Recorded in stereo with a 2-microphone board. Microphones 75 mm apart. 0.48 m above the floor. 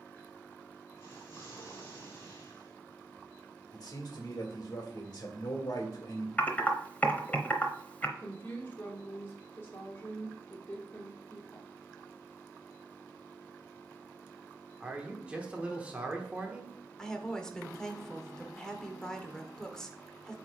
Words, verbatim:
It seems to me that these ruffians have no right to any... Confused rumblings presaging the different people. Are you just a little sorry for me? I have always been thankful that the happy writer of books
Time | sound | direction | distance
1.0 | an explosion | 35° left (ahead or behind) | 2 m
3.7 | a man speaking | 45° left (ahead or behind) | 1.6 m
6.4 | typing on a keyboard | 20° left (ahead or behind) | 0.8 m
8.2 | a woman speaking | 30° left (ahead or behind) | 1.0 m
14.8 | a man speaking | 15° right (ahead or behind) | 1.1 m
17.0 | a woman speaking | 10° left (ahead or behind) | 1.0 m